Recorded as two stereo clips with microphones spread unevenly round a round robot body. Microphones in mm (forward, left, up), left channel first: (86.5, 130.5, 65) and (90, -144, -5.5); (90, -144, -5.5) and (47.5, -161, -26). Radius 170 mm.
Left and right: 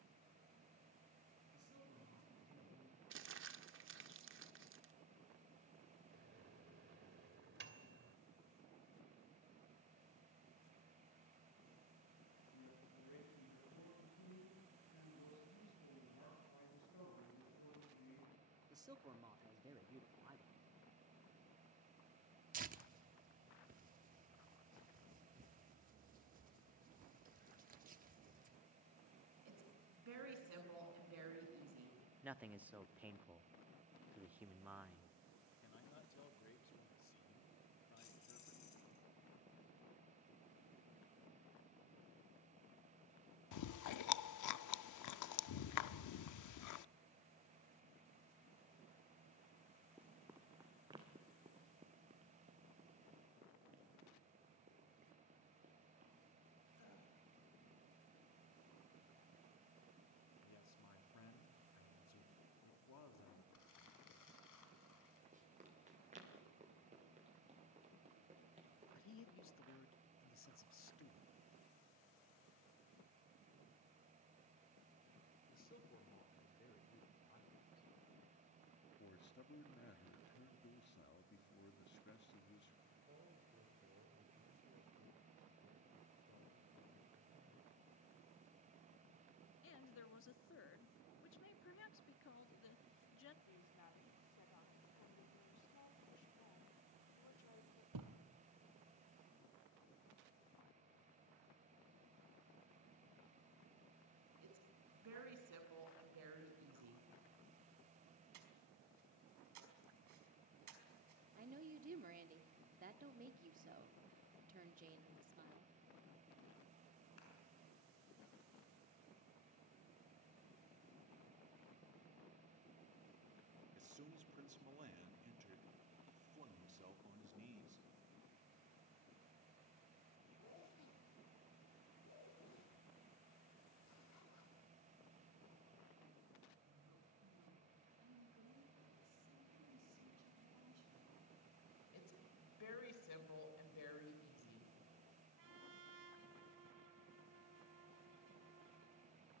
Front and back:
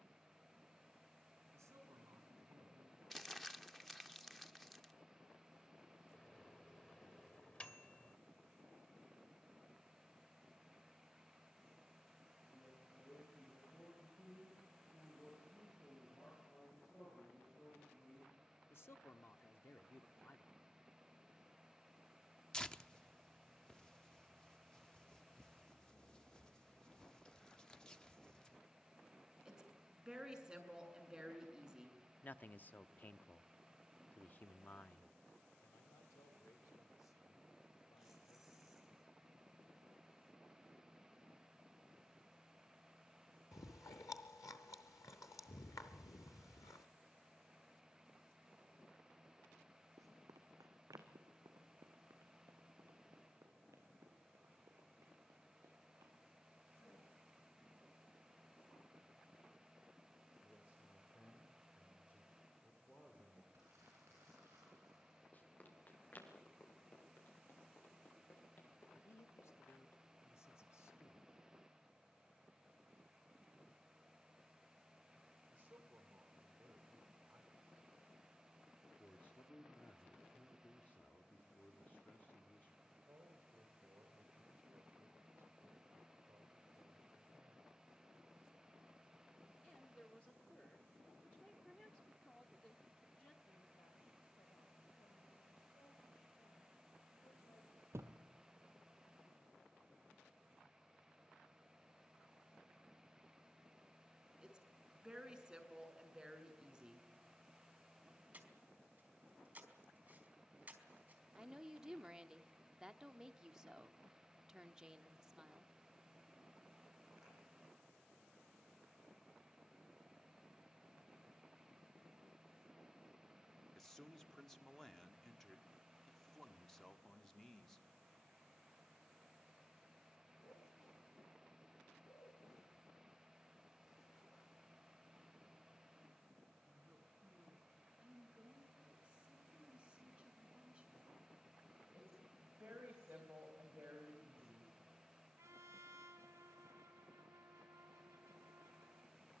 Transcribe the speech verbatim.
The silkworm moth has very beautiful eyeballs. It's very simple and very easy. Nothing is so painful to the human mind. Can I not tell Rachel the scene I interpreted? Yes, my friend, I answered. It was a But he used the word in the sense of stupid. The silkworm moth has very beautiful eyeballs. For stubborn matter can't go south before the stress of this pause therefore has been interrupted by the close of the line. And there was a third, which may perhaps be called the Jetsons matter, set off in twenty-four childish lines, which was as follows. It's very simple and very easy. I know you do, Mirandy, but that don't make you so, returned Jane with a smile. As soon as Prince Milan entered, he flung himself on his knees. I'm going out simply in search of fortune. It's very simple and very easy.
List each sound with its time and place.
1.5 s a man speaking: 155° right, 5 m
3.1 s crumpling: 80° right, 1.2 m
6.1 s a microwave: 45° right, 2.5 m
12.5 s a man speaking: 105° left, 10 m
18.7 s a man speaking: 30° right, 1.0 m
22.5 s tearing paper: 70° right, 0.8 m
29.4 s a woman speaking: 85° right, 7.5 m
32.2 s a man speaking: 40° right, 0.7 m
35.6 s a man speaking: 50° left, 1.6 m
38.0 s keys jangling: 115° left, 4.5 m
43.5 s chewing: 60° left, 0.5 m
50.0 s running footsteps: straight behind, 1.3 m; by 56.1 s 160° right, 5.5 m
56.8 s a gasp: 95° left, 4.5 m
60.4 s a man speaking: 110° left, 1.5 m
63.5 s crumpling: 130° left, 4 m
65.3 s running footsteps: 25° right, 8 m; by 69.9 s 20° right, 12 m
68.9 s a man speaking: 60° left, 0.7 m
75.5 s a man speaking: 160° left, 1.5 m
79.0 s a man speaking: 95° left, 1.3 m
82.8 s a man speaking: 145° right, 2.5 m
89.6 s a woman speaking: 125° left, 0.7 m
93.5 s a woman speaking: 70° left, 1.7 m
97.9 s a thud: 125° right, 1.9 m
104.4 s a woman speaking: 85° right, 6.5 m
108.3 s breathing: 105° right, 4.5 m
111.4 s a woman speaking: 110° right, 1.1 m
117.2 s a clap: 125° left, 6 m
123.8 s a man speaking: 85° right, 1.5 m
130.4 s a zipper: 65° left, 1.6 m
136.7 s a woman speaking: 95° right, 7 m
141.9 s a woman speaking: 130° left, 3 m
145.4 s a trumpet: 145° right, 2.5 m